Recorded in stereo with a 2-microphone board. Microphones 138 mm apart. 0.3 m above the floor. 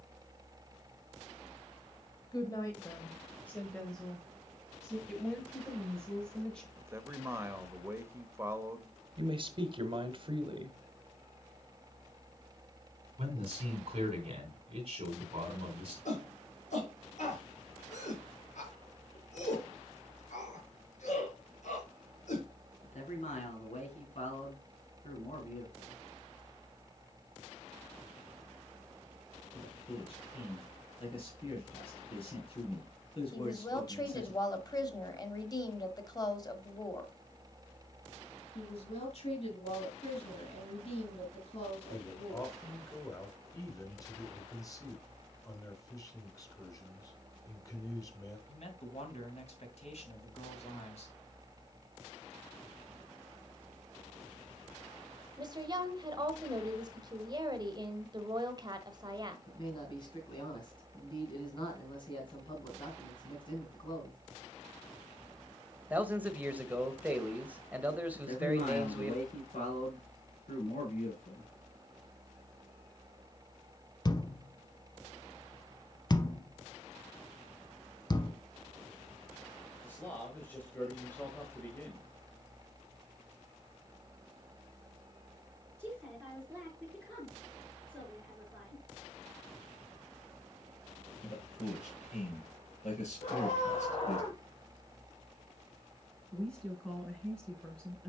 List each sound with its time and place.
2.3 s a woman speaking: 30° left (ahead or behind), 1.4 m; by 5.0 s 10° right (ahead or behind), 1.8 m
5.1 s a woman speaking: 5° left (ahead or behind), 4.5 m
6.8 s a man speaking: 20° right (ahead or behind), 0.9 m
9.2 s a man speaking: 40° right (ahead or behind), 1.2 m
13.2 s a man speaking: 50° right (ahead or behind), 3 m
16.1 s a shout: 65° left (ahead or behind), 4 m
22.8 s a man speaking: 60° left (ahead or behind), 3.5 m
29.5 s a man speaking: 45° left (ahead or behind), 3.5 m
33.3 s a woman speaking: 30° left (ahead or behind), 1.3 m
38.5 s a woman speaking: 50° left (ahead or behind), 4 m
41.9 s a man speaking: 25° left (ahead or behind), 1.6 m
48.5 s a man speaking: 55° left (ahead or behind), 2.5 m
55.4 s a woman speaking: 35° right (ahead or behind), 1.1 m
59.5 s a man speaking: 35° left (ahead or behind), 4 m
65.9 s a man speaking: 15° right (ahead or behind), 1.1 m
68.2 s a man speaking: 70° left (ahead or behind), 4.5 m
74.0 s a thud: 30° left (ahead or behind), 0.5 m
79.8 s a man speaking: 15° left (ahead or behind), 1.7 m
85.8 s a woman speaking: 5° left (ahead or behind), 4.5 m
91.2 s a man speaking: 65° left (ahead or behind), 5 m
93.2 s a scream: 55° left (ahead or behind), 3.5 m
96.3 s a woman speaking: 5° left (ahead or behind), 4 m